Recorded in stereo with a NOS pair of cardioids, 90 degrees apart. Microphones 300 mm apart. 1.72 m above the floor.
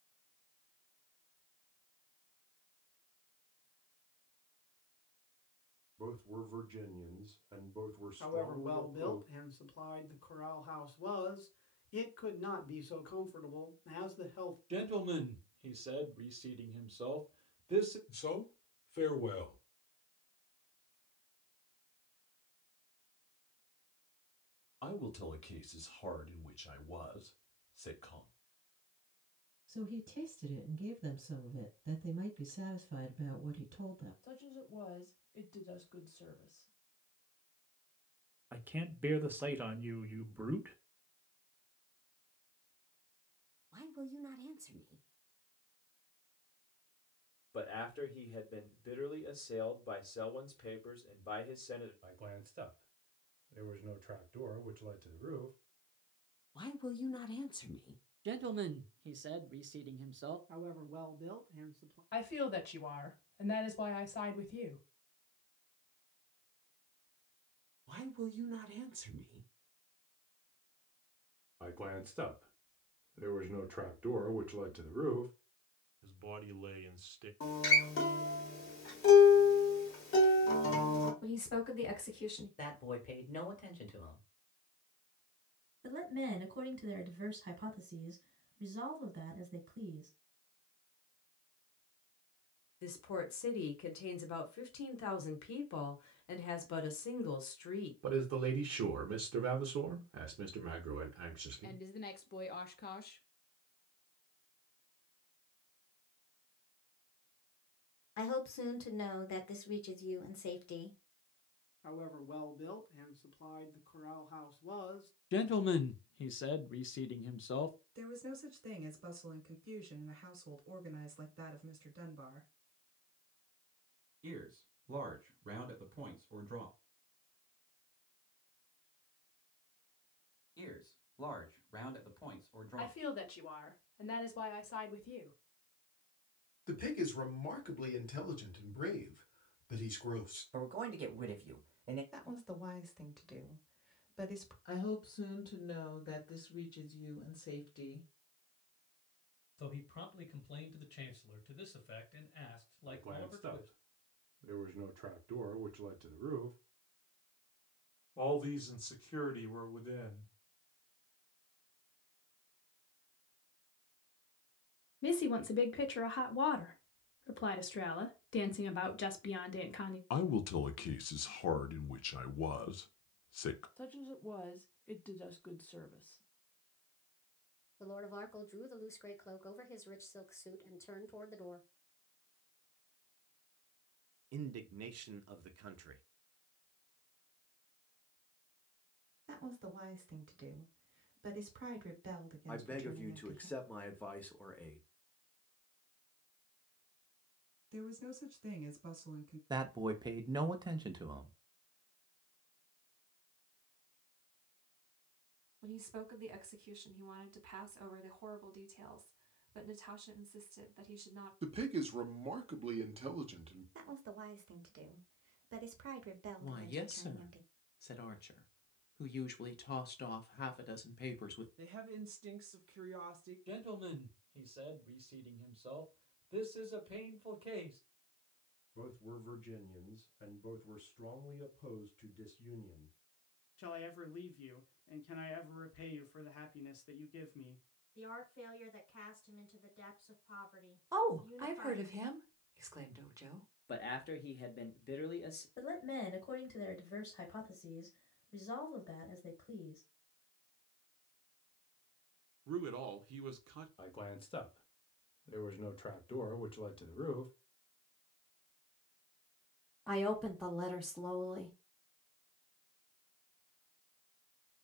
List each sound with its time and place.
6.0 s a man speaking: 15° right, 0.8 m
8.2 s a man speaking: 50° left, 1.0 m
14.7 s a man speaking: 20° right, 0.9 m
18.1 s a man speaking: 35° left, 1.2 m
24.8 s a man speaking: 20° left, 1.1 m
29.7 s a woman speaking: 40° right, 1.3 m
34.2 s a woman speaking: 35° left, 1.3 m
38.5 s a man speaking: 5° right, 0.6 m
43.7 s a woman speaking: 10° right, 0.7 m
47.5 s a man speaking: 30° left, 1.1 m
52.0 s a man speaking: 30° right, 1.1 m
56.5 s a woman speaking: 15° left, 0.6 m
58.2 s a man speaking: 40° right, 0.6 m
60.5 s a man speaking: 35° right, 0.5 m
62.1 s a woman speaking: 35° left, 1.3 m
67.9 s a woman speaking: 40° right, 1.0 m
71.6 s a man speaking: 5° right, 0.8 m
76.0 s a man speaking: 65° right, 0.7 m
77.4 s a guitar: 45° left, 1.1 m
81.2 s a woman speaking: 45° left, 1.2 m
82.6 s a man speaking: 25° left, 1.2 m
85.8 s a woman speaking: 40° right, 1.4 m
92.8 s a woman speaking: 70° left, 0.9 m
98.0 s a man speaking: 60° right, 0.7 m
101.6 s a woman speaking: 30° left, 0.7 m
108.2 s a woman speaking: 65° left, 0.9 m
111.8 s a man speaking: 40° left, 0.9 m
115.3 s a man speaking: 40° left, 0.5 m
118.0 s a woman speaking: 45° right, 1.3 m
124.2 s a man speaking: 45° right, 1.2 m
130.6 s a man speaking: 15° left, 1.1 m
132.8 s a woman speaking: 45° left, 1.0 m
136.7 s a man speaking: 30° left, 1.3 m
140.5 s a man speaking: 30° right, 1.1 m
142.1 s a woman speaking: straight ahead, 1.0 m
144.7 s a woman speaking: 50° left, 0.9 m
149.6 s a man speaking: 35° left, 1.3 m
152.9 s a man speaking: 60° right, 0.6 m
158.2 s a man speaking: 15° left, 0.9 m
165.0 s a woman speaking: 40° left, 0.7 m
170.1 s a man speaking: 55° left, 0.5 m
173.8 s a woman speaking: 5° left, 0.6 m
177.8 s a woman speaking: 10° left, 0.8 m
184.3 s a man speaking: 55° right, 0.6 m
189.3 s a woman speaking: 45° right, 1.2 m
192.5 s a man speaking: 5° left, 0.7 m
197.7 s a woman speaking: 40° right, 1.3 m
199.5 s a man speaking: 15° right, 0.5 m
205.6 s a woman speaking: 65° right, 1.0 m
211.4 s a man speaking: 20° right, 0.7 m
213.8 s a woman speaking: 50° right, 0.9 m
216.4 s a woman speaking: 35° left, 0.7 m
221.6 s a woman speaking: 50° right, 0.5 m
223.5 s a man speaking: 20° right, 1.0 m
228.8 s a man speaking: 40° left, 1.5 m
233.6 s a man speaking: 55° left, 0.7 m
237.9 s a woman speaking: 45° left, 1.3 m
240.9 s a woman speaking: 10° right, 0.9 m
243.7 s a man speaking: 35° left, 0.8 m
245.6 s a woman speaking: 35° left, 1.3 m
252.5 s a man speaking: 55° right, 0.7 m
253.8 s a man speaking: 20° left, 0.7 m
259.9 s a woman speaking: 5° left, 0.7 m